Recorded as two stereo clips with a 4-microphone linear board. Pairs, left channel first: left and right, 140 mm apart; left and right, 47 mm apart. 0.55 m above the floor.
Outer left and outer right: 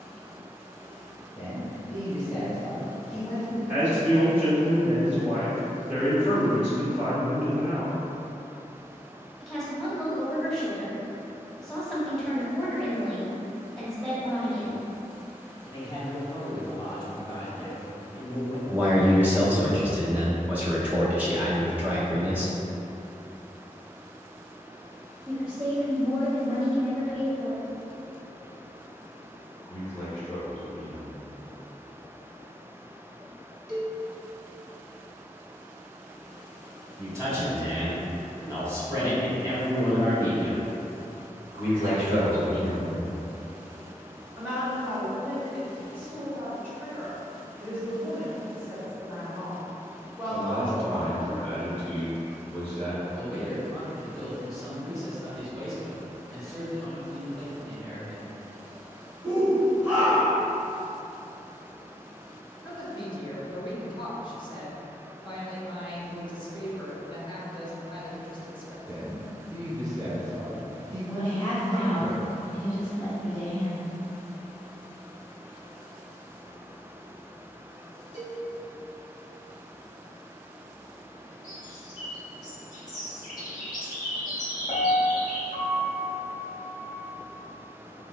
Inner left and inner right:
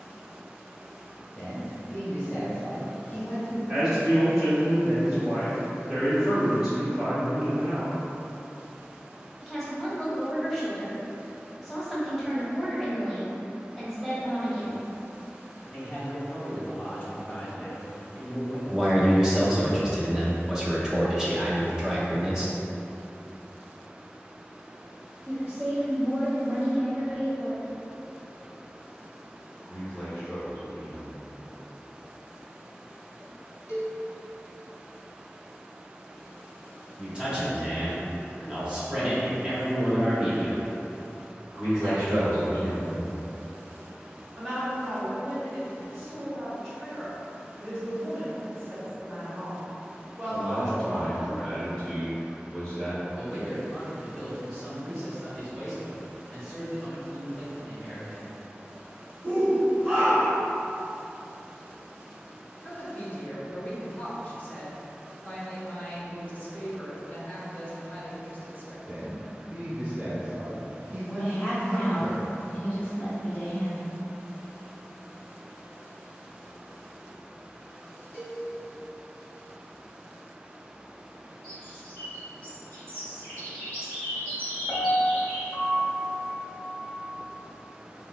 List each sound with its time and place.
1.4 s a man speaking: 35° left (ahead or behind), 1.2 m
3.7 s a man speaking: 10° right (ahead or behind), 1.6 m
9.4 s a woman speaking: centre (ahead or behind), 1.0 m
15.7 s a man speaking: 30° left (ahead or behind), 0.9 m
18.7 s a man speaking: 10° right (ahead or behind), 0.7 m
25.3 s a woman speaking: 10° right (ahead or behind), 0.9 m
29.6 s a man speaking: 45° left (ahead or behind), 1.9 m
33.7 s a cowbell: 75° left (ahead or behind), 1.0 m
37.0 s a man speaking: 20° right (ahead or behind), 0.9 m
41.5 s a man speaking: 50° left (ahead or behind), 1.9 m
44.4 s a woman speaking: 10° left (ahead or behind), 1.6 m
50.3 s a man speaking: 15° left (ahead or behind), 0.9 m
53.1 s a man speaking: 5° left (ahead or behind), 1.8 m
59.2 s a shout: 15° right (ahead or behind), 0.9 m
62.6 s a woman speaking: 35° left (ahead or behind), 0.7 m
68.9 s a man speaking: 25° right (ahead or behind), 1.0 m
71.2 s a woman speaking: 30° left (ahead or behind), 1.0 m
78.1 s a cowbell: 45° left (ahead or behind), 1.6 m
81.4 s a bird: 30° left (ahead or behind), 1.8 m
84.7 s a piano: 55° left (ahead or behind), 0.5 m